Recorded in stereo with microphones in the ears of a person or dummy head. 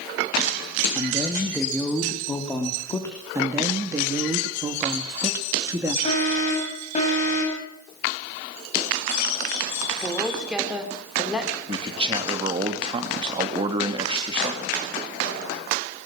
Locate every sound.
0.9 s a woman speaking: 15° right (ahead or behind), 2.5 m; by 3.1 s 15° left (ahead or behind), 3.5 m
3.4 s a woman speaking: 10° right (ahead or behind), 3 m
6.0 s an alarm: 40° left (ahead or behind), 8.5 m
10.0 s a woman speaking: 5° right (ahead or behind), 3 m
11.7 s a man speaking: 30° right (ahead or behind), 2.5 m